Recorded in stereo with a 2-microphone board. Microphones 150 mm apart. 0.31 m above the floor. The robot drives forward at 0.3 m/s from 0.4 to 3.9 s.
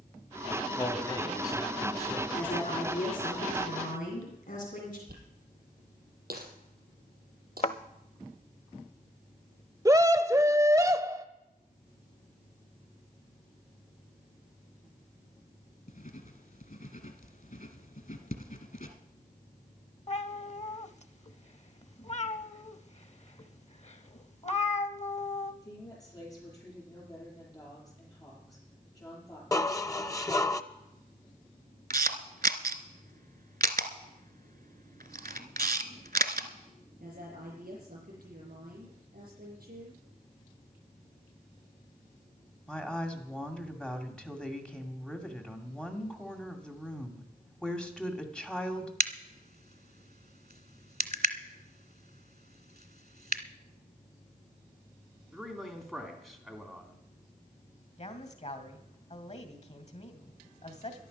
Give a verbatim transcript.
Is that an idea something in your mind? Asking. Thinking that slaves were treated no better than dogs and hogs, John thought. Has that idea sunk into your mind? Asked Ling Chu. My eyes wandered about until they became riveted on one corner of the room, where stood a child. Three million francs, I went on. Down this gallery, a lady came to meet me, of such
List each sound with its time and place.
0.8 s a man speaking: 25° left (ahead or behind), 2.5 m; by 2.2 s 20° left (ahead or behind), 3 m
2.3 s a woman speaking: 65° left (ahead or behind), 3 m; by 5.0 s 60° left (ahead or behind), 3 m
5.1 s a dropped coin: 85° right, 3.5 m
7.6 s a thud: 45° left (ahead or behind), 0.6 m
9.8 s a scream: 20° right (ahead or behind), 0.9 m
15.9 s writing: 65° left (ahead or behind), 1.6 m
20.1 s a cat meowing: 50° left (ahead or behind), 0.7 m
25.6 s a woman speaking: 25° left (ahead or behind), 9.5 m
29.5 s dishes clattering: 25° left (ahead or behind), 0.6 m
31.9 s a camera shutter: 80° right, 1.0 m
37.0 s a woman speaking: 75° right (ahead or behind), 7.5 m
42.7 s a woman speaking: 5° left (ahead or behind), 2 m
49.0 s a crack: 80° right, 0.9 m
55.3 s a man speaking: centre (ahead or behind), 2.5 m
58.0 s a man speaking: 50° left (ahead or behind), 2 m